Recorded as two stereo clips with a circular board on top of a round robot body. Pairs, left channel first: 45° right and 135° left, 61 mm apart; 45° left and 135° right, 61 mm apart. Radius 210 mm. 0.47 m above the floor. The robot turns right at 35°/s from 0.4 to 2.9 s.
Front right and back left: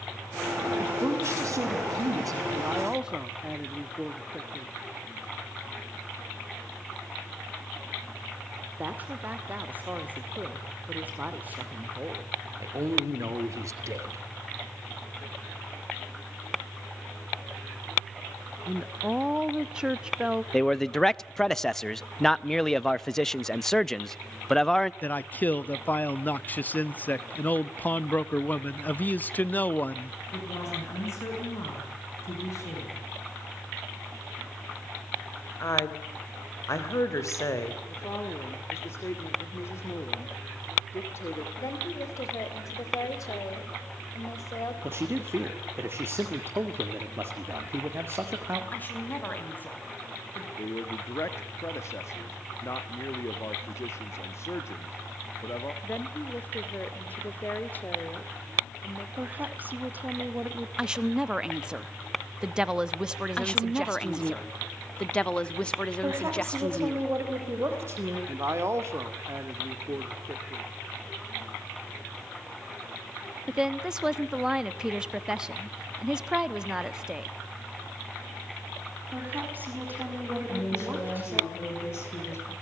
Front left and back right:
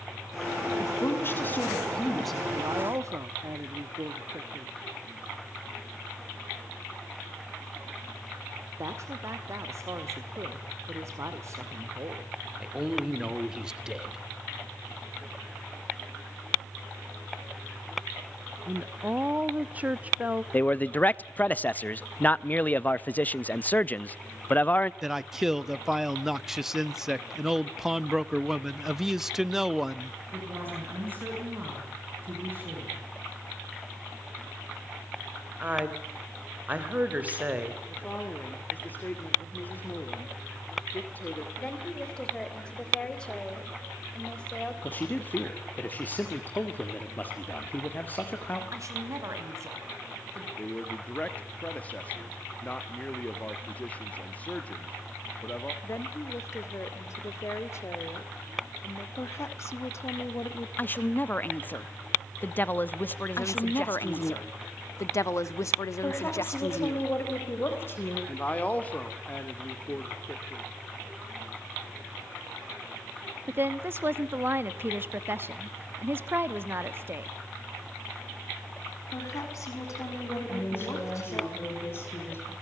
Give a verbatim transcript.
It's foolish to say that peace lie all come, added Leafield quickly. Baxter backed out as far as he could, but his body struck him cold. I only know he's dead. And all the church bells. They were the direct predecessors, not merely of our physicians and surgeons, but of our... That I killed a vile, noxious insect, an old pawnbroker woman, of use to no one. It was an uncertain lie, to be sure. I... I heard her say... The following is the statement of Missus Nolan, dictated... Then he lifted her into the fairy chariot, and they sailed... Well, she did fear that if she simply told him that it must be done, he would have such a crowd... I shall never insult them. They were the direct predecessors, not merely of our physicians and surgeons, but of our... Then he lifted her into the fairy chariot, and they... Perhaps you will tell me what it would... I shall never answer. The devil has whispered his I own suggestions in your... The devil has whispered his own Perhaps suggestions in your... Perhaps you will tell me what it would be worth to you. And I also, added the reporter quickly. But then, this wasn't the line of Peter's profession, and his pride was not at stake. Perhaps you will tell me what it would be worth to you. When Shaw heard this, he was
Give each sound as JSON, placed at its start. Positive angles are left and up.
{"t": 0.8, "sound": "a woman speaking", "azimuth_deg": 80, "distance_m": 6.5}
{"t": 2.5, "sound": "a man speaking", "azimuth_deg": -165, "distance_m": 1.1}
{"t": 8.8, "sound": "a woman speaking", "azimuth_deg": -165, "distance_m": 1.9}
{"t": 12.6, "sound": "a man speaking", "azimuth_deg": 150, "distance_m": 2.5}
{"t": 18.7, "sound": "a woman speaking", "azimuth_deg": -165, "distance_m": 0.9}
{"t": 20.5, "sound": "a man speaking", "azimuth_deg": 30, "distance_m": 0.7}
{"t": 25.0, "sound": "a man speaking", "azimuth_deg": -60, "distance_m": 0.9}
{"t": 30.3, "sound": "a woman speaking", "azimuth_deg": -80, "distance_m": 8.5}
{"t": 35.6, "sound": "a woman speaking", "azimuth_deg": -75, "distance_m": 4.0}
{"t": 37.9, "sound": "a woman speaking", "azimuth_deg": -10, "distance_m": 2.5}
{"t": 41.6, "sound": "a woman speaking", "azimuth_deg": -30, "distance_m": 4.0}
{"t": 44.8, "sound": "a man speaking", "azimuth_deg": 100, "distance_m": 2.5}
{"t": 48.7, "sound": "a woman speaking", "azimuth_deg": -105, "distance_m": 4.5}
{"t": 50.6, "sound": "a man speaking", "azimuth_deg": -20, "distance_m": 1.3}
{"t": 55.8, "sound": "a woman speaking", "azimuth_deg": 10, "distance_m": 2.0}
{"t": 59.2, "sound": "a woman speaking", "azimuth_deg": 80, "distance_m": 1.5}
{"t": 60.8, "sound": "a woman speaking", "azimuth_deg": 70, "distance_m": 1.4}
{"t": 63.4, "sound": "a woman speaking", "azimuth_deg": 25, "distance_m": 1.2}
{"t": 66.0, "sound": "a woman speaking", "azimuth_deg": 95, "distance_m": 4.5}
{"t": 68.3, "sound": "a man speaking", "azimuth_deg": 105, "distance_m": 2.5}
{"t": 73.5, "sound": "a woman speaking", "azimuth_deg": -155, "distance_m": 1.3}
{"t": 79.1, "sound": "a woman speaking", "azimuth_deg": 75, "distance_m": 6.5}
{"t": 80.5, "sound": "a woman speaking", "azimuth_deg": -5, "distance_m": 9.0}